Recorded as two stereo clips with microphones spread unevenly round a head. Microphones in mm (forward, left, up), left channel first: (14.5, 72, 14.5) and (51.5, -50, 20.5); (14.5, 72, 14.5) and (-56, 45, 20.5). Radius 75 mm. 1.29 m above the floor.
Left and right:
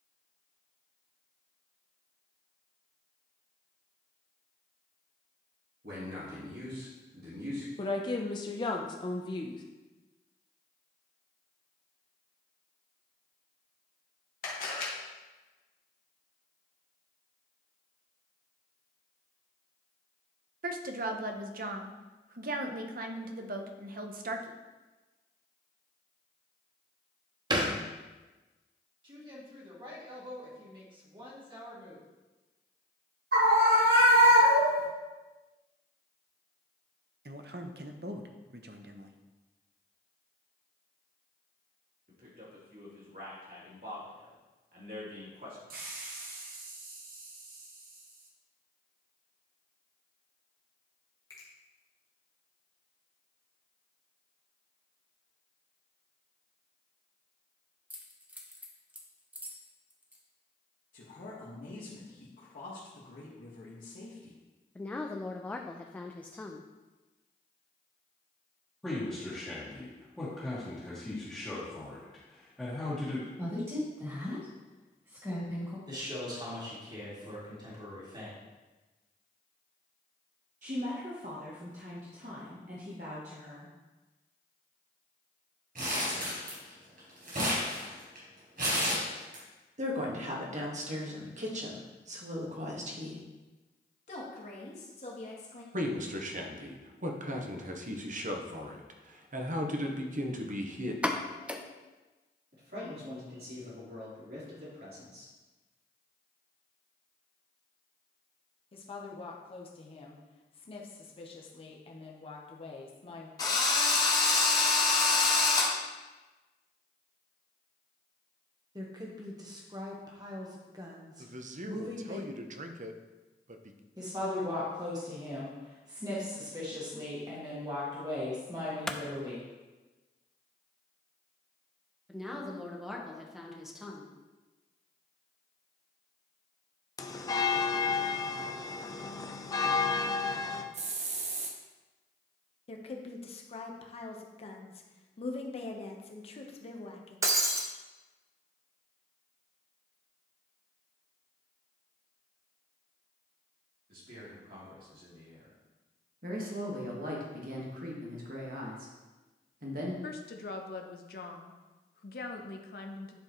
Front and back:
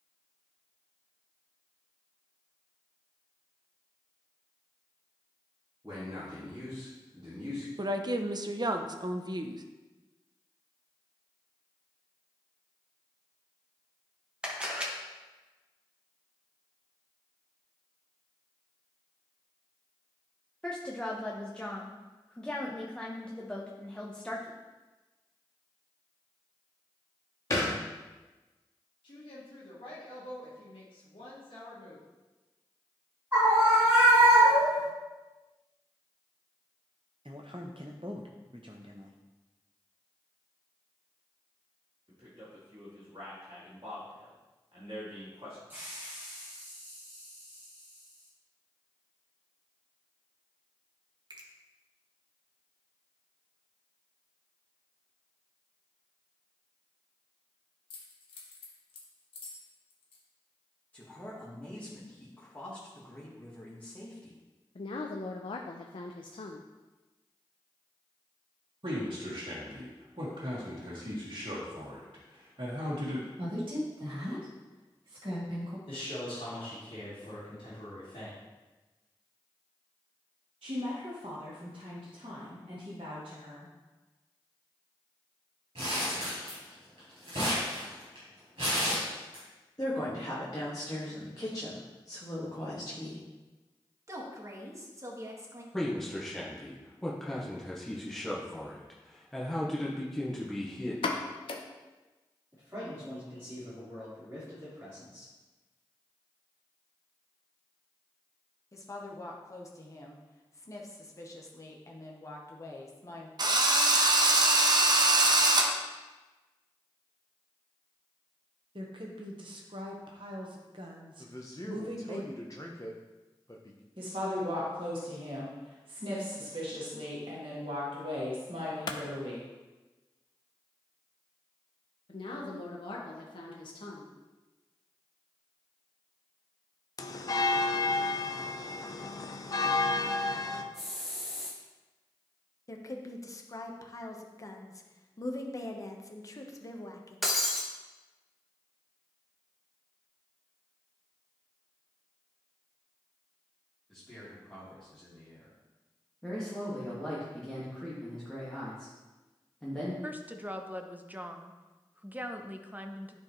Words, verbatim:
Would I give Mister Young's own views? First to draw blood was John, who gallantly climbed into the boat and held Starkey. Shoot him through the right elbow if he makes one sour move. And what harm can it bode? Rejoined Emily. We picked up a few of his ragtag and bobtail, and they're being questioned. To her amazement, he crossed the great river in safety. But now the Lord of Arkle had found his tongue. Pray, Mister Shandy, what patent has he to show for it? And how did it... Oh, they did that? Scrappinkle. This shows how much he cared for her contemporary fame. She met her father from time to time, and he bowed to her. They're going to have it downstairs in the kitchen, soliloquized he. Don't graze, Sylvia exclaimed. Pray, Mister Shandy, what patent has he to show for it? And how did it begin to be hid? It frightens one to conceive of a world bereft of their presence. His father walked close to him, sniffed suspiciously, and then walked away, smiling. There could be described piles of guns. The vizier will tell you to drink it, but be... His father walked close to him, sniffed suspiciously, and then walked away, smiling bitterly. But now the Lord of Arkle had found his tongue. There could be described piles of guns, moving bayonets, and troops bivouacking. The spirit of progress is in the air. Very slowly a light began to creep in his gray eyes. And then... First to draw blood was John, who gallantly climbed into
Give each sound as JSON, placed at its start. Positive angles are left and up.
{"t": 5.8, "sound": "a man speaking", "azimuth_deg": -95, "distance_m": 1.9}
{"t": 7.8, "sound": "a woman speaking", "azimuth_deg": 170, "distance_m": 0.7}
{"t": 14.4, "sound": "a camera shutter", "azimuth_deg": 125, "distance_m": 1.6}
{"t": 20.6, "sound": "a woman speaking", "azimuth_deg": -65, "distance_m": 0.8}
{"t": 27.5, "sound": "a thud", "azimuth_deg": -40, "distance_m": 0.8}
{"t": 29.0, "sound": "a woman speaking", "azimuth_deg": -20, "distance_m": 1.8}
{"t": 33.3, "sound": "a scream", "azimuth_deg": -85, "distance_m": 2.5}
{"t": 37.2, "sound": "a man speaking", "azimuth_deg": -100, "distance_m": 0.6}
{"t": 42.1, "sound": "a man speaking", "azimuth_deg": -105, "distance_m": 3.0}
{"t": 45.7, "sound": "a hiss", "azimuth_deg": -85, "distance_m": 1.1}
{"t": 51.3, "sound": "a finger snap", "azimuth_deg": 175, "distance_m": 1.3}
{"t": 57.9, "sound": "keys jangling", "azimuth_deg": 5, "distance_m": 1.3}
{"t": 60.9, "sound": "a man speaking", "azimuth_deg": 90, "distance_m": 1.6}
{"t": 64.8, "sound": "a woman speaking", "azimuth_deg": 25, "distance_m": 0.5}
{"t": 68.8, "sound": "a man speaking", "azimuth_deg": -165, "distance_m": 1.6}
{"t": 73.4, "sound": "a woman speaking", "azimuth_deg": -145, "distance_m": 2.0}
{"t": 75.9, "sound": "a man speaking", "azimuth_deg": -25, "distance_m": 2.5}
{"t": 80.6, "sound": "a woman speaking", "azimuth_deg": -115, "distance_m": 1.1}
{"t": 85.8, "sound": "crumpling", "azimuth_deg": -110, "distance_m": 3.5}
{"t": 89.8, "sound": "a woman speaking", "azimuth_deg": -45, "distance_m": 1.7}
{"t": 94.1, "sound": "a woman speaking", "azimuth_deg": 150, "distance_m": 1.8}
{"t": 95.7, "sound": "a man speaking", "azimuth_deg": -65, "distance_m": 1.0}
{"t": 101.0, "sound": "a pop", "azimuth_deg": 5, "distance_m": 0.7}
{"t": 102.5, "sound": "a man speaking", "azimuth_deg": -90, "distance_m": 3.5}
{"t": 108.7, "sound": "a woman speaking", "azimuth_deg": 65, "distance_m": 1.0}
{"t": 113.4, "sound": "a drill", "azimuth_deg": 175, "distance_m": 0.9}
{"t": 118.8, "sound": "a woman speaking", "azimuth_deg": -140, "distance_m": 1.1}
{"t": 121.2, "sound": "a man speaking", "azimuth_deg": -45, "distance_m": 0.7}
{"t": 124.0, "sound": "a woman speaking", "azimuth_deg": -140, "distance_m": 1.6}
{"t": 128.9, "sound": "a clap", "azimuth_deg": 20, "distance_m": 0.5}
{"t": 132.1, "sound": "a woman speaking", "azimuth_deg": 15, "distance_m": 1.4}
{"t": 137.0, "sound": "a bell", "azimuth_deg": 50, "distance_m": 0.7}
{"t": 140.7, "sound": "a hiss", "azimuth_deg": -80, "distance_m": 0.8}
{"t": 142.7, "sound": "a woman speaking", "azimuth_deg": 65, "distance_m": 1.1}
{"t": 147.2, "sound": "breaking glass", "azimuth_deg": -85, "distance_m": 0.6}
{"t": 153.9, "sound": "a man speaking", "azimuth_deg": -65, "distance_m": 3.0}
{"t": 156.2, "sound": "a man speaking", "azimuth_deg": -65, "distance_m": 1.6}
{"t": 160.0, "sound": "a woman speaking", "azimuth_deg": 130, "distance_m": 0.8}